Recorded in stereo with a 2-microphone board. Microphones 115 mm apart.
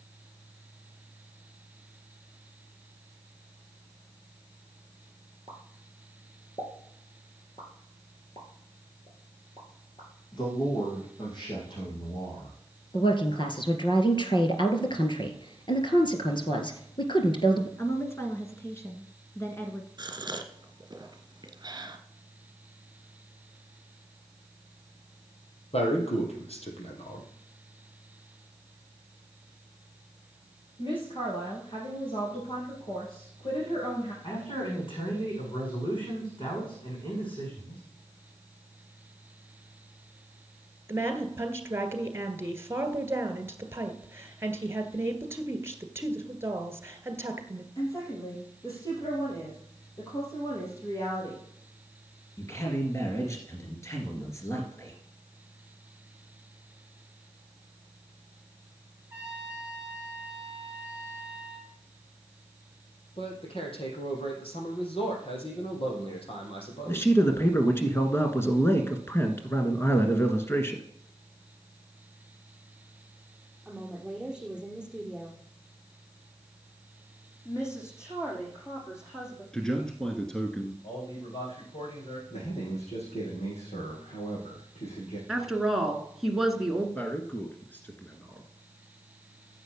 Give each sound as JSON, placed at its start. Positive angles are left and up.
{"t": 5.5, "sound": "a pop", "side_deg": 40, "distance_m": 2.5}
{"t": 10.3, "sound": "a man speaking", "side_deg": 40, "distance_m": 4.5}
{"t": 12.9, "sound": "a woman speaking", "side_deg": 45, "distance_m": 1.9}
{"t": 17.8, "sound": "a woman speaking", "side_deg": 25, "distance_m": 1.6}
{"t": 20.0, "sound": "a gasp", "side_deg": -35, "distance_m": 1.5}
{"t": 25.7, "sound": "a man speaking", "side_deg": 65, "distance_m": 3.0}
{"t": 30.8, "sound": "a woman speaking", "side_deg": 45, "distance_m": 6.5}
{"t": 34.2, "sound": "a man speaking", "side_deg": 45, "distance_m": 8.0}
{"t": 40.9, "sound": "a woman speaking", "side_deg": -25, "distance_m": 1.6}
{"t": 47.8, "sound": "a woman speaking", "side_deg": 30, "distance_m": 4.0}
{"t": 52.4, "sound": "a man speaking", "side_deg": 25, "distance_m": 2.5}
{"t": 59.1, "sound": "a trumpet", "side_deg": -15, "distance_m": 2.0}
{"t": 63.2, "sound": "a man speaking", "side_deg": 55, "distance_m": 4.0}
{"t": 66.9, "sound": "a man speaking", "side_deg": 20, "distance_m": 1.3}
{"t": 73.7, "sound": "a woman speaking", "side_deg": -5, "distance_m": 5.5}
{"t": 77.5, "sound": "a woman speaking", "side_deg": 25, "distance_m": 5.5}
{"t": 79.5, "sound": "a man speaking", "side_deg": 5, "distance_m": 1.2}
{"t": 80.8, "sound": "a man speaking", "side_deg": 55, "distance_m": 7.0}
{"t": 82.3, "sound": "a man speaking", "side_deg": 70, "distance_m": 5.5}
{"t": 85.3, "sound": "a woman speaking", "side_deg": -5, "distance_m": 1.6}
{"t": 87.0, "sound": "a man speaking", "side_deg": 15, "distance_m": 1.3}